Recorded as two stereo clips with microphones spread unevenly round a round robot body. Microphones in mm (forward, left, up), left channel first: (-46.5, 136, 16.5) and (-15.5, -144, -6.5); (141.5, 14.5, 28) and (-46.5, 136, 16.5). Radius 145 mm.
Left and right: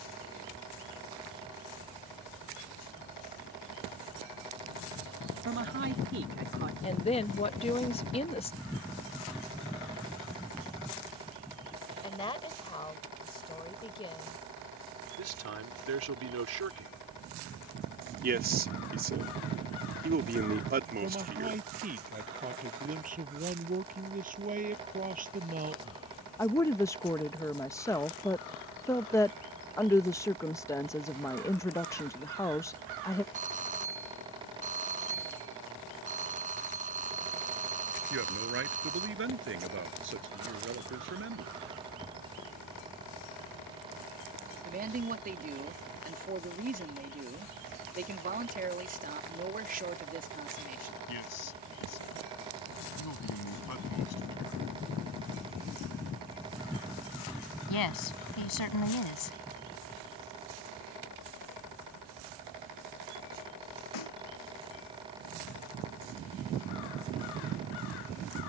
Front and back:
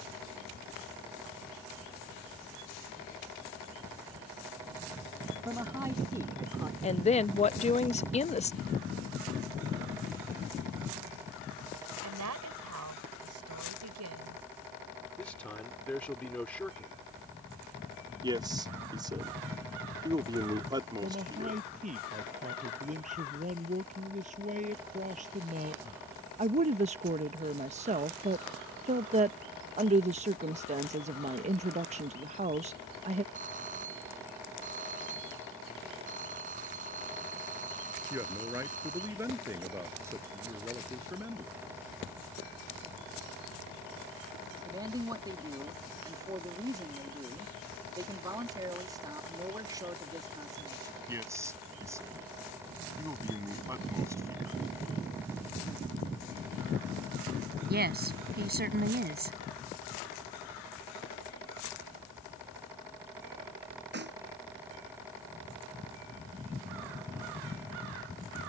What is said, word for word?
from a high peak. And then what doings in this? And that is how the story begins. This time there shall be no shirking. Yes, he said. He will be in the utmost fear. From a high peak I caught a glimpse of one working this way across the mountain. I would have escorted her myself, but felt that, under the circumstances of my introduction to the house, I had... You have no right to believe anything about such as your relatives from Endor. Demanding what they do, and for the reason they do, they can voluntarily stop nowhere short of this consummation. Yes, he said. He will be in the utmost fear. Yes, he certainly is.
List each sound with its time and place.
5.5 s a man speaking: 135° right
6.8 s a woman speaking: 25° left
12.0 s a woman speaking: 170° left
15.2 s a man speaking: 120° right
18.2 s a man speaking: 140° right
21.0 s a man speaking: 145° right
26.4 s a woman speaking: 175° left
33.3 s a doorbell: 150° right
38.1 s a man speaking: 130° right
44.6 s a man speaking: 140° right
51.1 s a man speaking: 70° left
57.7 s a woman speaking: 100° left
63.9 s a snare drum: 105° left